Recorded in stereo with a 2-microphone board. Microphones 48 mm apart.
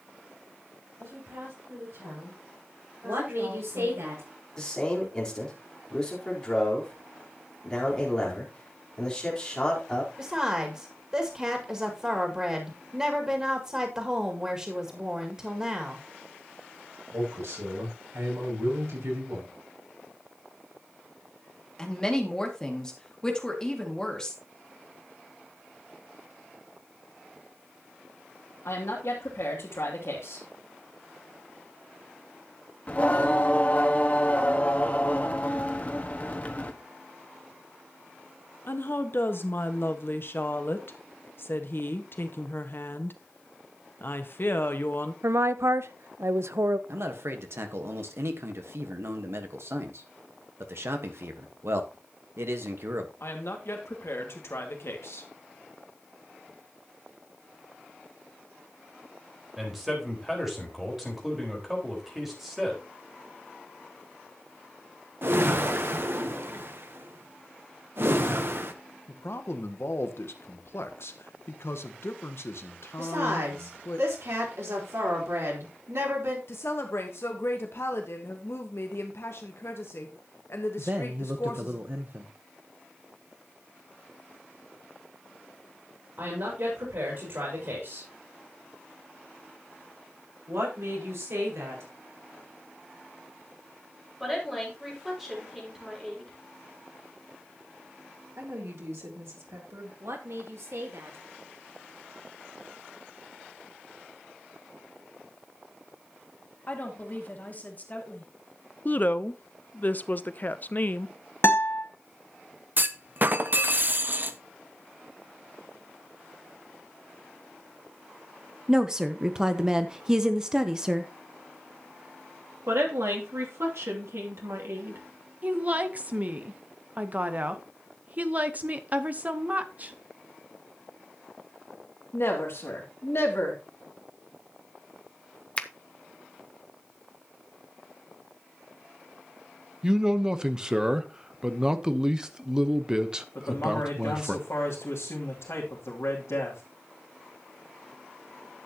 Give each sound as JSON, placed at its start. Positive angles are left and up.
{"t": 1.0, "sound": "a woman speaking", "side_deg": -65, "distance_m": 7.5}
{"t": 3.0, "sound": "a woman speaking", "side_deg": -85, "distance_m": 6.5}
{"t": 4.6, "sound": "a man speaking", "side_deg": 15, "distance_m": 4.0}
{"t": 10.2, "sound": "a woman speaking", "side_deg": -20, "distance_m": 2.0}
{"t": 17.1, "sound": "a man speaking", "side_deg": -90, "distance_m": 6.5}
{"t": 21.8, "sound": "a woman speaking", "side_deg": 15, "distance_m": 2.0}
{"t": 28.6, "sound": "a woman speaking", "side_deg": 75, "distance_m": 2.5}
{"t": 32.9, "sound": "singing", "side_deg": 35, "distance_m": 1.3}
{"t": 38.7, "sound": "a woman speaking", "side_deg": 55, "distance_m": 1.3}
{"t": 45.2, "sound": "a woman speaking", "side_deg": -75, "distance_m": 0.6}
{"t": 46.9, "sound": "a man speaking", "side_deg": -70, "distance_m": 1.3}
{"t": 53.2, "sound": "a woman speaking", "side_deg": 70, "distance_m": 2.0}
{"t": 59.6, "sound": "a man speaking", "side_deg": -5, "distance_m": 4.5}
{"t": 65.2, "sound": "a whoosh", "side_deg": -55, "distance_m": 1.0}
{"t": 69.1, "sound": "a man speaking", "side_deg": 70, "distance_m": 1.2}
{"t": 73.0, "sound": "a woman speaking", "side_deg": -75, "distance_m": 4.0}
{"t": 76.5, "sound": "a woman speaking", "side_deg": 65, "distance_m": 1.2}
{"t": 80.8, "sound": "a man speaking", "side_deg": -45, "distance_m": 0.9}
{"t": 86.2, "sound": "a woman speaking", "side_deg": -60, "distance_m": 4.5}
{"t": 90.5, "sound": "a woman speaking", "side_deg": -90, "distance_m": 5.5}
{"t": 94.2, "sound": "a woman speaking", "side_deg": -5, "distance_m": 5.5}
{"t": 98.4, "sound": "a woman speaking", "side_deg": -80, "distance_m": 3.0}
{"t": 100.0, "sound": "a woman speaking", "side_deg": -70, "distance_m": 2.5}
{"t": 106.7, "sound": "a woman speaking", "side_deg": 35, "distance_m": 2.5}
{"t": 108.8, "sound": "a woman speaking", "side_deg": 45, "distance_m": 0.6}
{"t": 111.4, "sound": "a guitar", "side_deg": 70, "distance_m": 1.7}
{"t": 112.8, "sound": "a clunk", "side_deg": -45, "distance_m": 0.6}
{"t": 118.7, "sound": "a woman speaking", "side_deg": -15, "distance_m": 0.8}
{"t": 122.7, "sound": "a woman speaking", "side_deg": -85, "distance_m": 3.0}
{"t": 125.4, "sound": "a woman speaking", "side_deg": -40, "distance_m": 1.0}
{"t": 132.1, "sound": "a woman speaking", "side_deg": 65, "distance_m": 2.5}
{"t": 135.6, "sound": "a finger snap", "side_deg": 30, "distance_m": 0.8}
{"t": 139.8, "sound": "a man speaking", "side_deg": -20, "distance_m": 0.9}
{"t": 143.3, "sound": "a man speaking", "side_deg": 85, "distance_m": 3.0}